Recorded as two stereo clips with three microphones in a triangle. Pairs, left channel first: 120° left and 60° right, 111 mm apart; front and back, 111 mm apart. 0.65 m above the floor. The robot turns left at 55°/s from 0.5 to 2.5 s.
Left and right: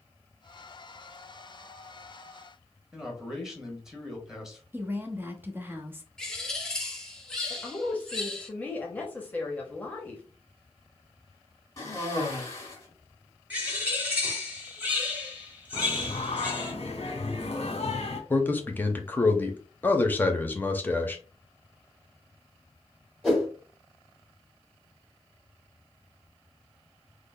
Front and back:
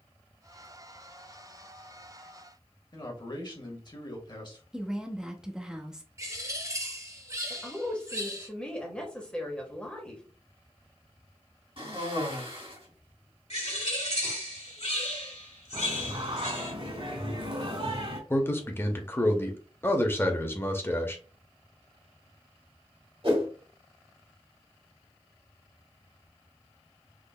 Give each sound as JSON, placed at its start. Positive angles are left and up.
{"t": 2.9, "sound": "a man speaking", "azimuth_deg": 25, "distance_m": 1.1}
{"t": 4.7, "sound": "a woman speaking", "azimuth_deg": -105, "distance_m": 0.7}
{"t": 6.2, "sound": "a bird", "azimuth_deg": -160, "distance_m": 0.7}
{"t": 7.5, "sound": "a woman speaking", "azimuth_deg": 65, "distance_m": 1.0}
{"t": 11.8, "sound": "a cough", "azimuth_deg": 175, "distance_m": 2.0}
{"t": 13.5, "sound": "a bird", "azimuth_deg": 15, "distance_m": 1.3}
{"t": 15.7, "sound": "singing", "azimuth_deg": 145, "distance_m": 0.9}
{"t": 18.3, "sound": "a man speaking", "azimuth_deg": 55, "distance_m": 0.7}
{"t": 23.2, "sound": "a whoosh", "azimuth_deg": -155, "distance_m": 1.9}